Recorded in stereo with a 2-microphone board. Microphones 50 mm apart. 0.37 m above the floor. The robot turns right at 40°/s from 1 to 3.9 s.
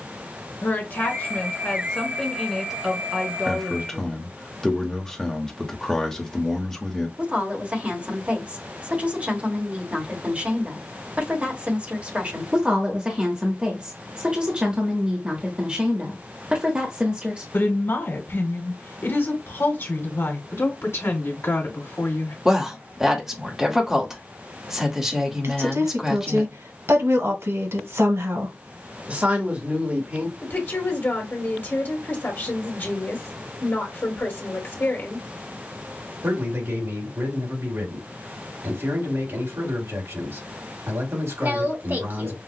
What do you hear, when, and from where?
0.6 s a woman speaking: 125° left, 1.4 m; by 4.2 s 120° right, 1.4 m
3.5 s a man speaking: 5° left (ahead or behind), 0.9 m; by 7.1 s 10° left (ahead or behind), 0.9 m
7.2 s a woman speaking: 25° right (ahead or behind), 1.6 m
12.5 s a woman speaking: 20° right (ahead or behind), 1.0 m
17.5 s a woman speaking: 45° left (ahead or behind), 1.6 m
20.5 s a woman speaking: 60° left (ahead or behind), 1.8 m
22.4 s a woman speaking: 5° right (ahead or behind), 1.1 m
25.4 s a woman speaking: 60° right (ahead or behind), 1.6 m
29.1 s a man speaking: 30° right (ahead or behind), 1.3 m
30.4 s a woman speaking: 45° left (ahead or behind), 1.8 m
36.2 s a man speaking: 55° right (ahead or behind), 2.5 m
41.4 s a woman speaking: 40° right (ahead or behind), 1.7 m